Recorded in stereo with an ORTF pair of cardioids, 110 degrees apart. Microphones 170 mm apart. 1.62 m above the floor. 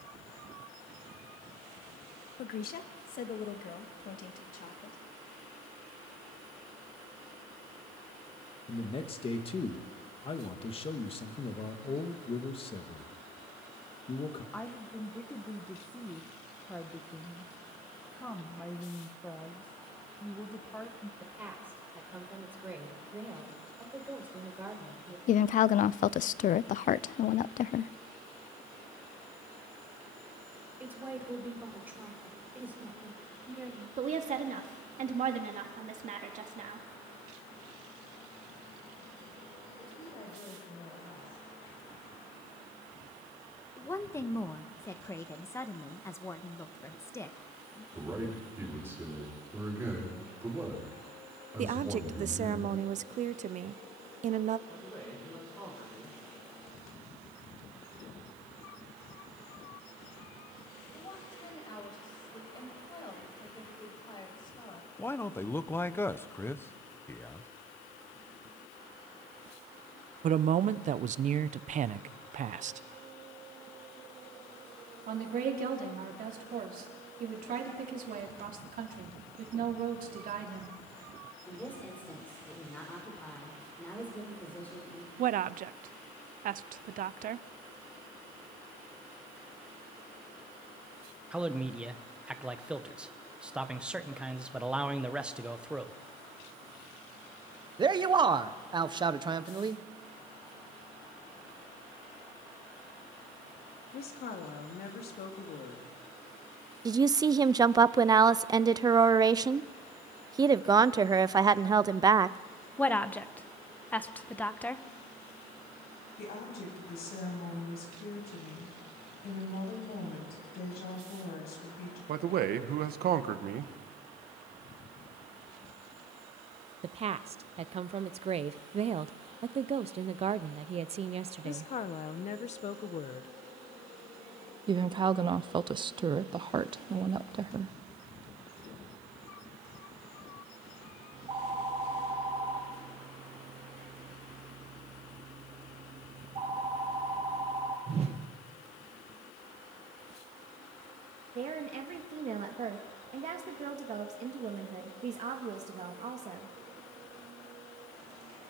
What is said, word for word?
For Grisha, said the little girl, pointing to the chocolate. And the next day, too, I want to show you something of our old river Severn. You will come. I have been wickedly deceived, cried the king. Come, my winged frog, you will depart into the past that come from its grave, veiled, like the ghost in the garden. Even Kalganov felt a stir at the heart and went up to her. Its wife will be but a trifle. It is nothing. Merely. But we have said enough, and more than enough on this matter just now. One thing more, said Craven suddenly, as Wharton looked for his stick. The right, he would say, or again, the left. The object of the ceremony was clear to me. In another... Why don't they look like us, Chris? He asked. But a moment that was near to panic passed. On the gray gelding, our best horse, he would try to pick his way across the country, with no roads to guide him. In this instance, it was not occupied, and I was given position in... What object? Asked the doctor. Colored media act like filters, stopping certain kinds but allowing the rest to go through. There you are! Alf shouted triumphantly. Miss Carlyle never spoke a word. Did you see him jump up when Alice ended her oration? He'd have gone to her if I hadn't held him back. What object? Asked the doctor. The object of the ceremony was clear to me. In another moment, Deja Flores would be... By the way, who has conquered me? The past had come from its grave, veiled, like the ghost in the garden that he had seen yesterday. Miss Carlyle never spoke a word. Even Kalganov felt a stir at the heart and went up to her. They are in every female at birth, and as the girl develops into womanhood, these ovules develop also.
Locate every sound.
2.4 s a woman speaking: 65° left, 1.4 m; by 5.0 s 55° left, 3 m
8.7 s a man speaking: 30° left, 2 m
14.5 s a woman speaking: 10° left, 1.6 m
21.2 s a woman speaking: 10° right, 6 m
25.3 s a woman speaking: 50° left, 0.5 m
30.8 s a woman speaking: 10° right, 5 m
34.0 s a woman speaking: 45° right, 2.5 m
39.8 s a woman speaking: 35° left, 7.5 m
43.8 s a woman speaking: 15° left, 1.4 m
48.0 s a man speaking: 15° right, 8.5 m
51.6 s a woman speaking: 45° right, 0.7 m
54.7 s a man speaking: 5° left, 7.5 m
60.9 s a woman speaking: 25° left, 8 m
65.0 s a man speaking: 10° left, 1.0 m
70.2 s a man speaking: 45° right, 0.8 m
75.1 s a woman speaking: 55° right, 4.5 m
81.5 s a woman speaking: 10° left, 5.5 m
85.2 s a woman speaking: 55° right, 0.7 m
91.3 s a man speaking: 5° right, 1.3 m
97.8 s a man speaking: 25° right, 1.1 m
103.9 s a woman speaking: 60° left, 3 m
106.8 s a woman speaking: 25° right, 0.6 m
112.8 s a woman speaking: 10° left, 1.1 m
116.2 s a woman speaking: 65° left, 9 m
122.1 s a man speaking: 65° right, 1.5 m
126.8 s a woman speaking: 35° right, 0.8 m
131.4 s a woman speaking: 45° left, 1.0 m
134.7 s a woman speaking: 30° right, 0.7 m
141.1 s a phone ringing: 35° right, 2.5 m
147.9 s a whoosh: 40° right, 1.5 m
151.3 s a woman speaking: 45° right, 2 m